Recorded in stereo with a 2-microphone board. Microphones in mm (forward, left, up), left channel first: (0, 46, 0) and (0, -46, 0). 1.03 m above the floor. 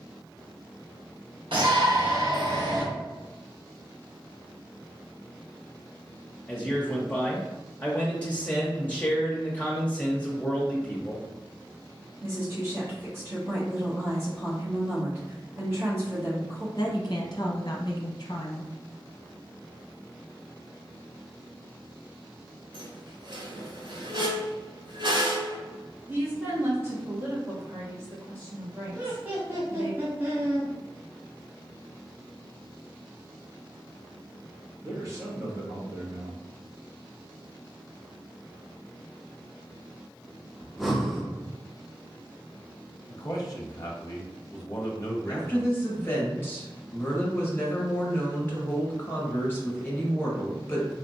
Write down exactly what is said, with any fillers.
As years went by, I went into sin and shared in the common sins of worldly people. Missus Touchette fixed her bright little eyes upon him a moment and transferred them. Co- that you can't tell without making a trial. These men left to political parties the question of rights. There are some of them out there now. Question, happily, was one of no ground. After this event, Merlin was never more known to hold converse with any mortal, but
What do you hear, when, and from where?
1.5 s a shout: 65° right (ahead or behind), 1.4 m; by 2.8 s 50° right (ahead or behind), 1.8 m
6.5 s a man speaking: 15° left (ahead or behind), 0.6 m
12.2 s a woman speaking: 30° right (ahead or behind), 1.6 m
16.8 s a woman speaking: 45° left (ahead or behind), 0.9 m
22.7 s a squeak: 60° right (ahead or behind), 1.7 m
26.1 s a woman speaking: 25° right (ahead or behind), 1.9 m
28.9 s laughter: 20° right (ahead or behind), 0.8 m
34.8 s a man speaking: 35° right (ahead or behind), 1.6 m
40.6 s breathing: centre (ahead or behind), 0.9 m
43.1 s a man speaking: 40° left (ahead or behind), 0.6 m
45.3 s a woman speaking: 25° left (ahead or behind), 1.4 m